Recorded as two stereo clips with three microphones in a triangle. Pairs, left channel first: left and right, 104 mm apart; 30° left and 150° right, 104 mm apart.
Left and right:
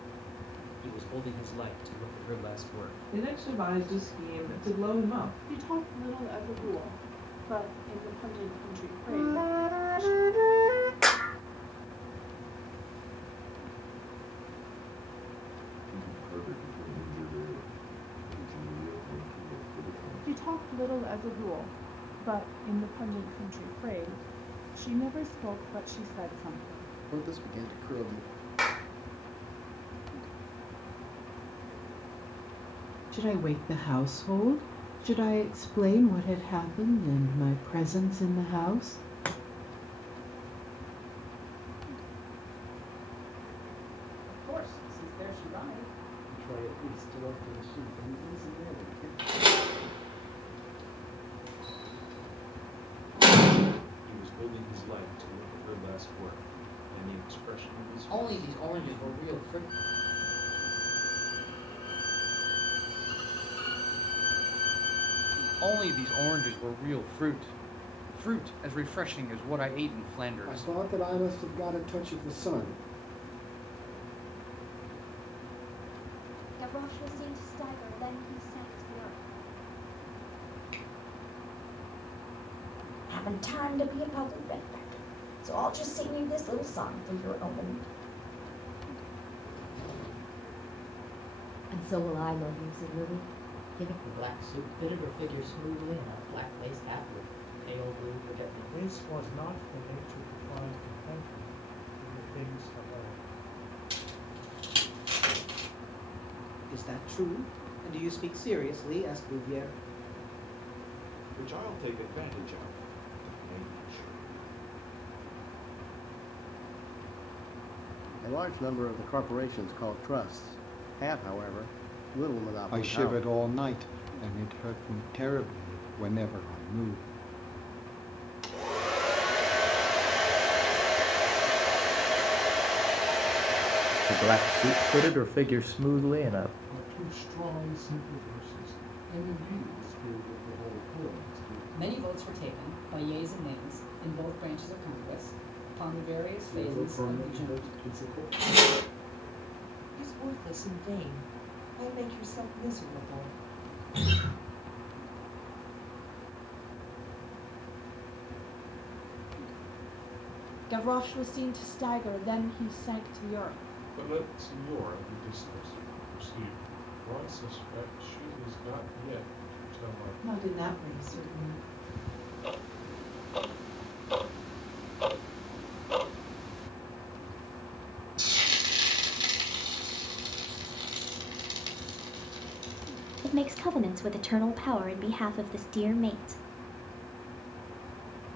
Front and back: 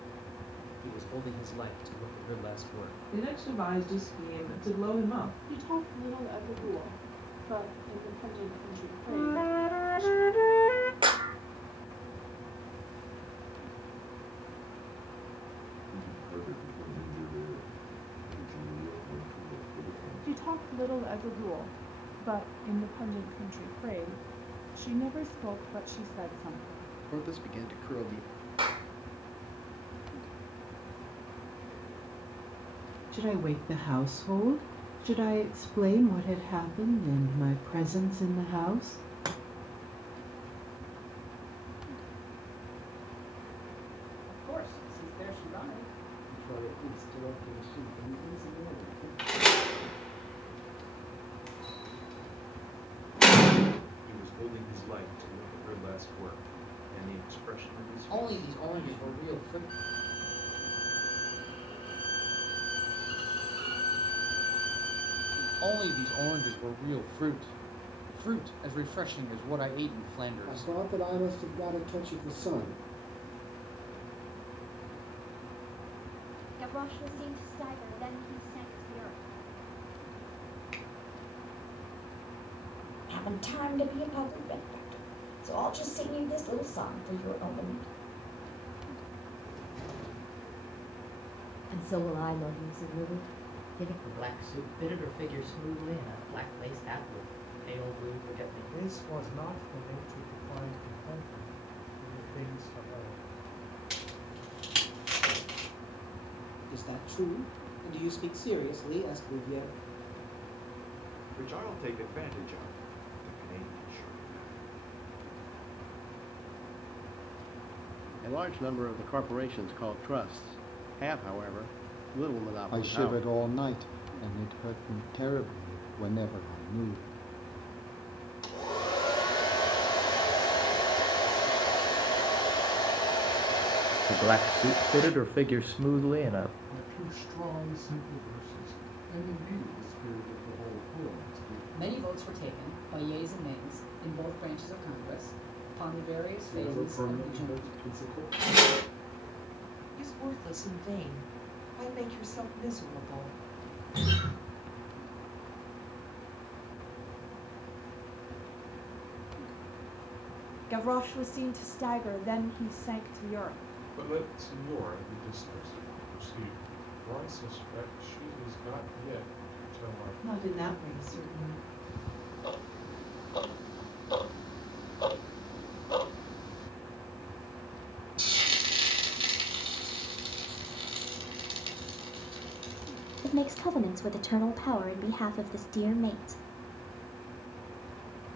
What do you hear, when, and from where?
0.8 s a man speaking: 90° left, 1.7 m; by 3.0 s 45° left, 1.4 m
3.1 s a woman speaking: 50° right, 2 m
5.5 s a woman speaking: 165° right, 1.7 m
9.1 s a flute: 40° right, 0.5 m
11.0 s a clap: 175° left, 1.2 m
15.9 s a man speaking: 120° right, 1.4 m
20.3 s a woman speaking: 120° right, 0.9 m
27.1 s a man speaking: 50° right, 0.9 m
28.6 s a clap: 175° right, 1.5 m
33.1 s a woman speaking: 150° left, 0.8 m
39.2 s chopping: 165° left, 1.8 m
44.3 s a man speaking: 35° right, 3 m
46.3 s a man speaking: 10° left, 1.8 m
49.2 s a door slam: 55° right, 1.5 m
54.1 s a man speaking: 85° right, 2 m
58.1 s a man speaking: 60° left, 2.5 m
59.7 s a violin: 55° left, 2.5 m
65.6 s a man speaking: 165° right, 0.9 m
70.5 s a man speaking: 170° right, 1.5 m
76.6 s a woman speaking: 135° left, 1.9 m
80.7 s a finger snap: 60° right, 2.5 m
83.1 s a woman speaking: 40° left, 3 m
89.5 s a cupboard door: 120° left, 1.4 m
91.7 s a woman speaking: 50° left, 1.2 m
94.0 s a man speaking: 75° right, 4 m
98.7 s a man speaking: 90° left, 2 m
103.9 s a crack: 65° right, 5.5 m
106.7 s a man speaking: 15° left, 1.7 m
111.4 s a man speaking: 80° right, 2 m
118.2 s a man speaking: 135° left, 0.8 m
122.7 s a man speaking: 10° left, 0.7 m
128.4 s a hair dryer: 5° right, 1.9 m
134.1 s a man speaking: 110° right, 0.6 m
136.7 s a man speaking: 95° right, 6.5 m
141.7 s a man speaking: 105° right, 3.5 m
146.5 s a man speaking: 85° right, 6 m
148.3 s a door slam: 100° right, 5.5 m
150.0 s a woman speaking: 65° right, 3 m
153.9 s a guitar: 100° right, 4 m
160.7 s a woman speaking: 90° left, 1.3 m
164.0 s a man speaking: 90° right, 3.5 m
170.2 s a woman speaking: 50° right, 3.5 m
171.8 s ticking: 5° left, 0.6 m
178.2 s frying: 125° right, 2.5 m
183.2 s a woman speaking: 10° right, 1.1 m